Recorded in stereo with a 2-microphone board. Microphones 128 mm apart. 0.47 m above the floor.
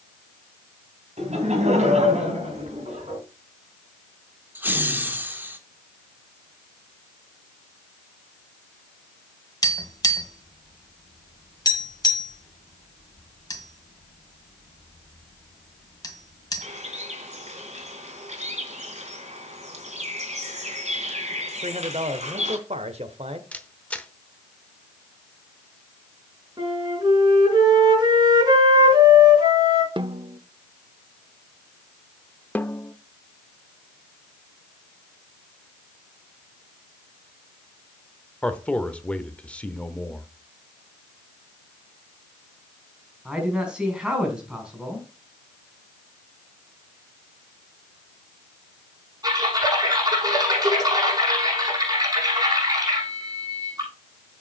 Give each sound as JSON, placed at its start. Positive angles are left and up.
{"t": 1.2, "sound": "laughter", "side_deg": -60, "distance_m": 4.0}
{"t": 4.5, "sound": "laughter", "side_deg": -15, "distance_m": 1.3}
{"t": 9.6, "sound": "tapping", "side_deg": 30, "distance_m": 1.8}
{"t": 16.6, "sound": "a bird", "side_deg": -65, "distance_m": 3.0}
{"t": 21.6, "sound": "a man speaking", "side_deg": -55, "distance_m": 1.2}
{"t": 23.5, "sound": "a camera shutter", "side_deg": 10, "distance_m": 0.9}
{"t": 26.6, "sound": "a flute", "side_deg": -35, "distance_m": 5.5}
{"t": 30.0, "sound": "a snare drum", "side_deg": -40, "distance_m": 0.8}
{"t": 32.5, "sound": "a snare drum", "side_deg": 15, "distance_m": 0.6}
{"t": 38.4, "sound": "a man speaking", "side_deg": 10, "distance_m": 1.1}
{"t": 43.2, "sound": "a man speaking", "side_deg": -5, "distance_m": 4.0}
{"t": 49.2, "sound": "typing on a keyboard", "side_deg": -30, "distance_m": 6.5}